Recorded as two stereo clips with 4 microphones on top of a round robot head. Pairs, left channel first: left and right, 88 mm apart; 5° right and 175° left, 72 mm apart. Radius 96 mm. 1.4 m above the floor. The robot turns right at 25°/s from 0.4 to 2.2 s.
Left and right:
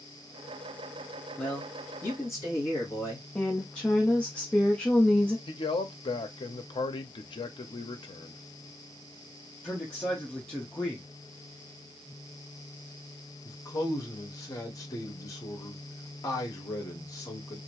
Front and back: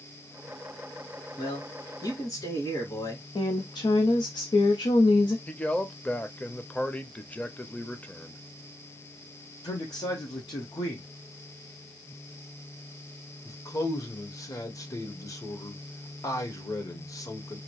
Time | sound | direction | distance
1.4 | a man speaking | 15° left | 1.6 m
3.4 | a woman speaking | 10° left | 0.5 m
5.5 | a man speaking | 70° left | 0.7 m
9.6 | a man speaking | 10° left | 0.9 m
13.4 | a man speaking | 40° left | 1.0 m